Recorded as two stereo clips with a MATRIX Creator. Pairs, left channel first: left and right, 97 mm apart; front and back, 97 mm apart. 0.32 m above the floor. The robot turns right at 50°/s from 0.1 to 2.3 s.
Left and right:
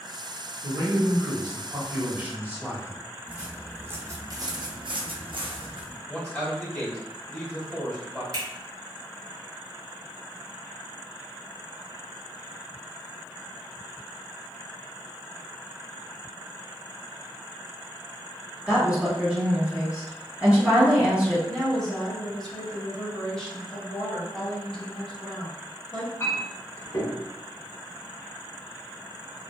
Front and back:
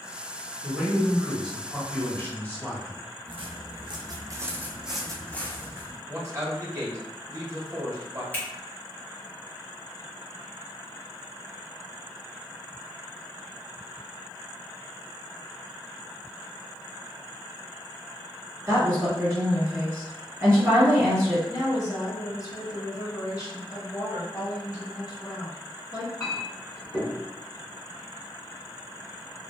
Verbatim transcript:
The rate of increase of population slackened. Once out of the gate, leave the forest but That was what Virginia faced, and she finally answered, now was that when it was heard the reverberation of water falling into the next ground, like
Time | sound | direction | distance
0.6 | a man speaking | 125° right | 1.0 m
3.3 | footsteps | 170° right | 0.9 m
6.1 | a man speaking | 160° left | 1.4 m
8.3 | a finger snap | 60° right | 1.3 m
18.7 | a woman speaking | 160° right | 1.5 m
21.5 | a woman speaking | 10° left | 1.2 m
26.2 | a clink | 35° left | 1.3 m